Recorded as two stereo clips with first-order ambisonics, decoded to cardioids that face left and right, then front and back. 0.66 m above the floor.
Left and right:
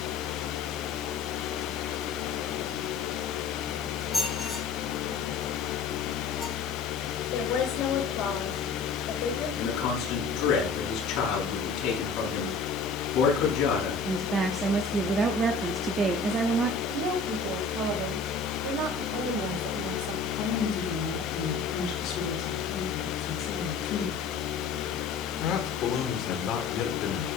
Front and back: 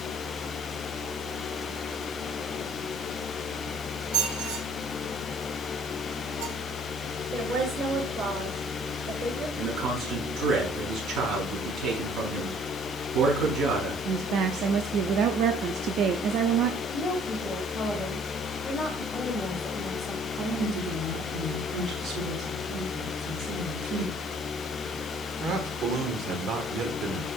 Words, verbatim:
There was no applause, but they were in the constant dread that his child would be taken from him. Poor Kojata. These facts I must give without reference to Bate, as I will not know people, however, are not the only ones that want some common deal in conscious unity and succeeding. Perhaps balloons have not yet been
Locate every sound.
4.1 s a squeak: 175° left, 3.5 m
7.3 s a woman speaking: 130° left, 7.5 m
9.6 s a man speaking: 130° left, 6.5 m
14.1 s a woman speaking: 150° right, 0.8 m
16.9 s a woman speaking: 85° right, 2.5 m
20.4 s a woman speaking: 130° left, 7.5 m
25.4 s a man speaking: 130° left, 2 m